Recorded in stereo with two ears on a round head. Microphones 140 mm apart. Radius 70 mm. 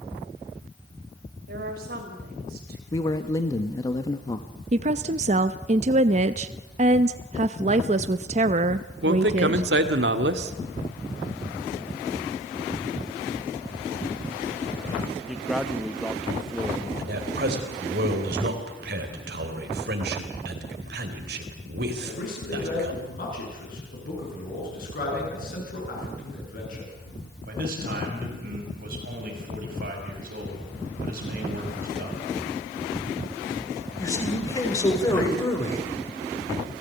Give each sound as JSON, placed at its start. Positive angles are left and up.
{"t": 1.5, "sound": "a woman speaking", "side_deg": -65, "distance_m": 4.5}
{"t": 2.9, "sound": "a man speaking", "side_deg": 20, "distance_m": 0.9}
{"t": 4.7, "sound": "a woman speaking", "side_deg": -45, "distance_m": 0.6}
{"t": 9.0, "sound": "a man speaking", "side_deg": -75, "distance_m": 1.7}
{"t": 15.3, "sound": "a man speaking", "side_deg": -5, "distance_m": 0.9}
{"t": 17.0, "sound": "a man speaking", "side_deg": -70, "distance_m": 3.5}
{"t": 22.0, "sound": "a man speaking", "side_deg": 55, "distance_m": 9.5}
{"t": 27.4, "sound": "a man speaking", "side_deg": -60, "distance_m": 6.5}
{"t": 34.0, "sound": "a man speaking", "side_deg": 20, "distance_m": 4.0}